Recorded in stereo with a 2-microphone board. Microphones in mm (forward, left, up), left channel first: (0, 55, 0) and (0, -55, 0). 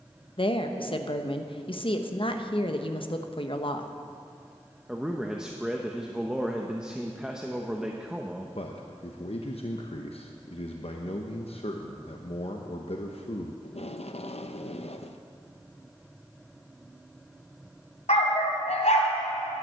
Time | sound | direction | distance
0.4 | a woman speaking | 50° left (ahead or behind) | 1.0 m
4.9 | a man speaking | 5° right (ahead or behind) | 0.9 m
8.6 | a man speaking | 60° left (ahead or behind) | 0.9 m
13.6 | tape being pulled | 60° left (ahead or behind) | 0.7 m
18.1 | a dog barking | 75° left (ahead or behind) | 2 m